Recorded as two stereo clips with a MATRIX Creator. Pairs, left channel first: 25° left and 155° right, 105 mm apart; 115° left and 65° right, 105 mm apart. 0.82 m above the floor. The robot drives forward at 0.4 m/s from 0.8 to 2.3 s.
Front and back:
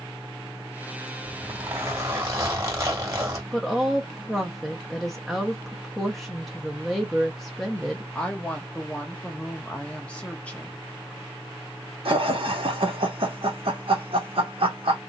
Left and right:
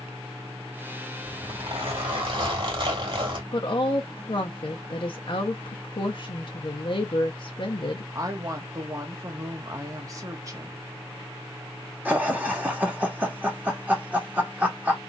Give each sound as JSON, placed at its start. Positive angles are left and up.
{"t": 1.2, "sound": "a zipper", "azimuth_deg": -90, "distance_m": 2.0}
{"t": 3.5, "sound": "a woman speaking", "azimuth_deg": 115, "distance_m": 0.9}
{"t": 8.2, "sound": "a woman speaking", "azimuth_deg": -45, "distance_m": 0.9}
{"t": 12.1, "sound": "laughter", "azimuth_deg": -145, "distance_m": 1.7}